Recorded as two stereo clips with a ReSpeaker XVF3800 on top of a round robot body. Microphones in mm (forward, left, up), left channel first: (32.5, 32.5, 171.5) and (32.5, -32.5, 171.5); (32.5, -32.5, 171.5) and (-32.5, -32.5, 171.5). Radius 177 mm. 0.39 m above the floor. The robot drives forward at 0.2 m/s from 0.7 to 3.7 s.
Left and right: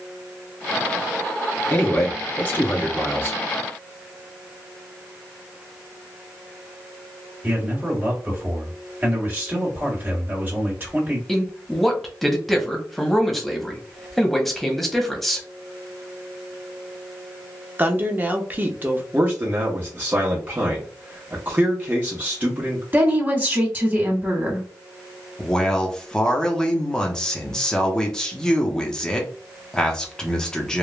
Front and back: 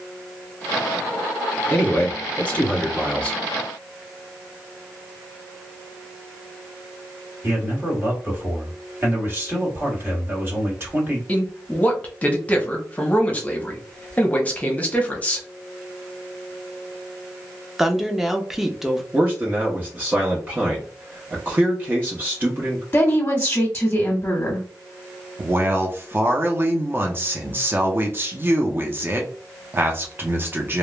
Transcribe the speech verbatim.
Anyway, it's two hundred miles. He had never loved before, and there was still a part of him that was only twenty... In what did it differ from Roman slavery, and whence came this difference? Thunder now peaked over... Worse than that was the Silent Pine, a clear case of stupid... In then he went straight to the Emperor. Well, Farley Munson, so it's you, is it? Asked Mister J.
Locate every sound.
1.7 s a man speaking: 50° left, 1.6 m; by 3.4 s 70° left, 1.5 m
7.4 s a man speaking: 140° right, 1.7 m
11.3 s a man speaking: 5° left, 1.0 m
17.8 s a woman speaking: 100° right, 0.8 m
19.1 s a man speaking: 135° right, 1.0 m
22.9 s a woman speaking: 50° right, 1.3 m
25.4 s a man speaking: 165° left, 0.9 m